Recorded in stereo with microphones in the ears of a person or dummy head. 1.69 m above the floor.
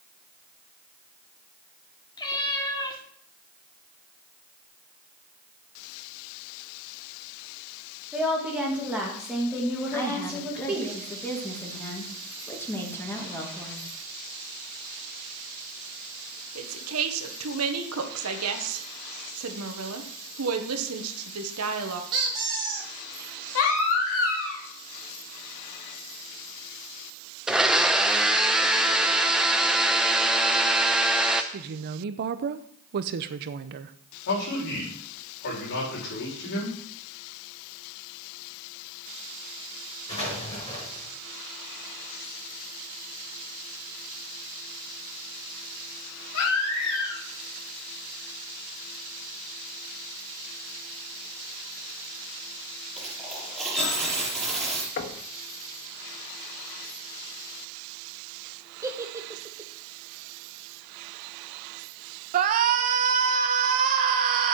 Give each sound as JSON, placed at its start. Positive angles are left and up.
{"t": 2.2, "sound": "a cat meowing", "side_deg": 20, "distance_m": 2.0}
{"t": 8.1, "sound": "a woman speaking", "side_deg": -5, "distance_m": 2.5}
{"t": 9.9, "sound": "a woman speaking", "side_deg": 10, "distance_m": 2.5}
{"t": 16.6, "sound": "a woman speaking", "side_deg": -85, "distance_m": 1.7}
{"t": 22.1, "sound": "a squeak", "side_deg": -25, "distance_m": 1.9}
{"t": 23.6, "sound": "a baby crying", "side_deg": 70, "distance_m": 2.5}
{"t": 27.5, "sound": "a blender", "side_deg": -10, "distance_m": 0.8}
{"t": 31.5, "sound": "a woman speaking", "side_deg": -55, "distance_m": 0.8}
{"t": 34.3, "sound": "a man speaking", "side_deg": 60, "distance_m": 4.5}
{"t": 40.1, "sound": "an explosion", "side_deg": 30, "distance_m": 6.0}
{"t": 46.3, "sound": "a baby crying", "side_deg": 70, "distance_m": 4.5}
{"t": 53.0, "sound": "a dropped coin", "side_deg": 0, "distance_m": 5.5}
{"t": 55.0, "sound": "knocking", "side_deg": 45, "distance_m": 1.2}
{"t": 58.8, "sound": "a giggle", "side_deg": -15, "distance_m": 0.9}
{"t": 62.3, "sound": "a shout", "side_deg": -45, "distance_m": 1.3}